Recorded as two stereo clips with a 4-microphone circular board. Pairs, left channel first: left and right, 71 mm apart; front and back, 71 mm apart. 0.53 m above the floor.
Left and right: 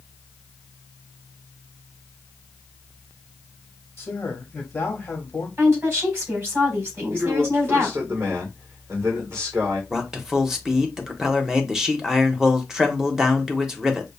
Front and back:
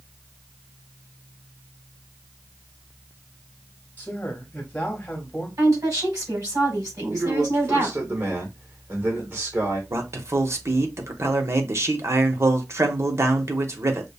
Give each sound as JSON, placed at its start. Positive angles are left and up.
{"t": 4.0, "sound": "a man speaking", "azimuth_deg": 50, "distance_m": 1.2}
{"t": 5.6, "sound": "a woman speaking", "azimuth_deg": -145, "distance_m": 3.0}
{"t": 7.1, "sound": "a man speaking", "azimuth_deg": -130, "distance_m": 1.9}
{"t": 9.9, "sound": "a man speaking", "azimuth_deg": -170, "distance_m": 0.8}